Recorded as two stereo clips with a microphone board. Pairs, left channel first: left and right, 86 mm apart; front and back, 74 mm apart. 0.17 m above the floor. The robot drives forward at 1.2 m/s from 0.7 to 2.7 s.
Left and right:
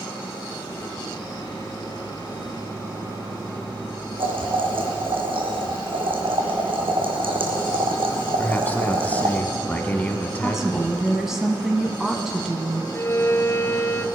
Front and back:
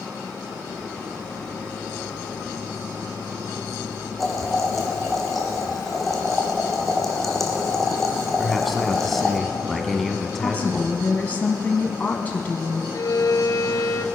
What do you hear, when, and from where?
4.2 s boiling: 90° right, 2.5 m
8.4 s a man speaking: 85° left, 1.0 m
10.4 s a woman speaking: 15° right, 1.1 m
12.9 s a violin: 35° left, 0.5 m